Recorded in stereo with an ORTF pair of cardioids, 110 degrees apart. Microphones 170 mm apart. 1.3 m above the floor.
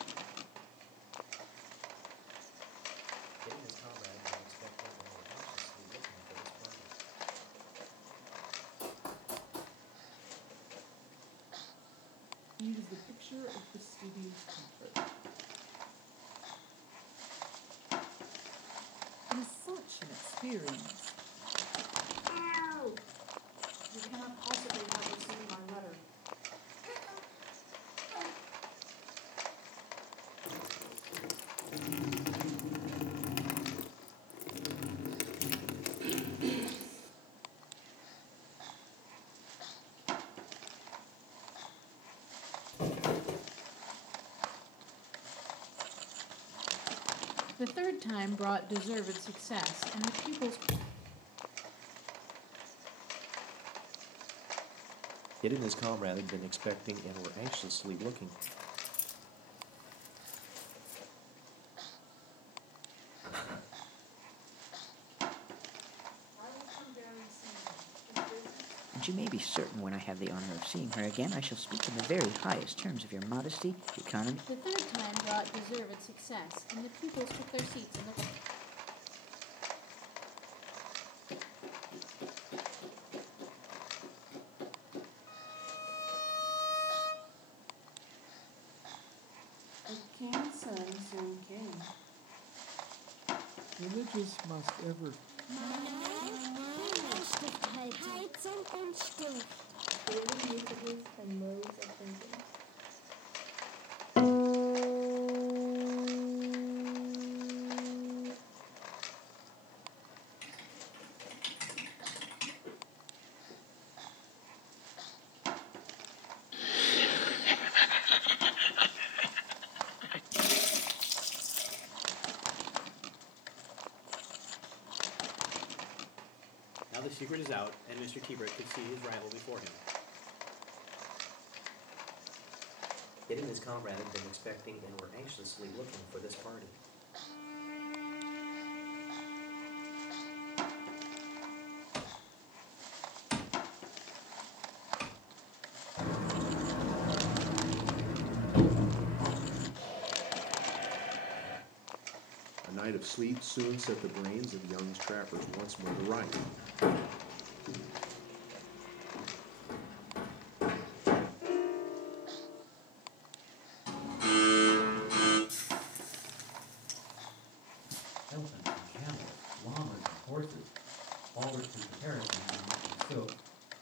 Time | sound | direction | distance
3.5 | a man speaking | 25° right | 3.5 m
8.8 | running footsteps | 35° left | 5.5 m
12.6 | a woman speaking | 35° right | 1.0 m
19.3 | a woman speaking | 10° right | 1.2 m
22.1 | a cat meowing | 65° left | 1.9 m
23.9 | a woman speaking | 5° left | 4.5 m
26.8 | a gasp | 5° right | 5.5 m
30.4 | dripping | 60° left | 1.0 m
36.0 | throat clearing | 40° right | 3 m
42.7 | crumpling | 45° left | 2.5 m
47.6 | a woman speaking | straight ahead | 1.4 m
50.7 | a thud | 60° left | 2 m
55.4 | a man speaking | 35° right | 1.0 m
58.4 | keys jangling | 50° left | 1.2 m
63.2 | breathing | 5° right | 4.5 m
66.4 | a woman speaking | 50° left | 7.5 m
68.9 | a man speaking | 5° right | 0.7 m
74.5 | a woman speaking | 25° left | 2 m
77.1 | a zipper | 35° left | 2.5 m
81.3 | running footsteps | 65° left | 7.5 m
85.3 | a violin | 20° left | 1.6 m
89.9 | a woman speaking | 20° right | 2.5 m
93.8 | a man speaking | 45° right | 0.9 m
95.3 | a cupboard door | 35° right | 0.6 m
100.1 | a woman speaking | 25° right | 3 m
104.2 | a guitar | 45° left | 2.0 m
110.4 | writing | 45° left | 6 m
112.6 | footsteps | 35° left | 5 m
116.5 | laughter | 45° left | 0.5 m
120.3 | a crack | 45° left | 1.7 m
126.9 | a man speaking | 60° left | 1.6 m
133.3 | a man speaking | 10° left | 3.5 m
137.2 | a violin | 60° left | 8.5 m
141.9 | an alarm clock | straight ahead | 1.7 m
146.0 | a door slam | 50° left | 6.5 m
149.8 | a shout | 35° left | 7 m
152.6 | a man speaking | 65° right | 1.0 m
155.3 | hammering | 55° left | 1.6 m
161.4 | a piano | 50° left | 1.1 m
163.9 | an alarm | 65° left | 8 m
165.5 | frying | 60° left | 8.5 m
168.3 | a man speaking | 60° left | 5 m